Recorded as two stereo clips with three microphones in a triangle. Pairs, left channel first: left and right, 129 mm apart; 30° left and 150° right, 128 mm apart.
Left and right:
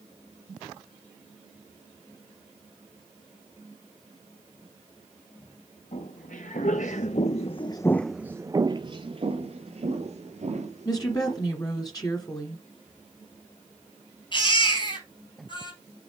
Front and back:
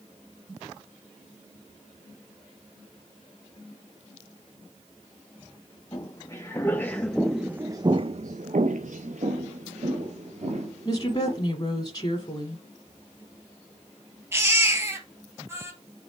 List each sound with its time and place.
5.9 s footsteps: 95° left, 1.4 m; by 11.6 s 115° right, 2.5 m
10.8 s a woman speaking: 55° left, 1.2 m
14.3 s a baby crying: 140° left, 1.9 m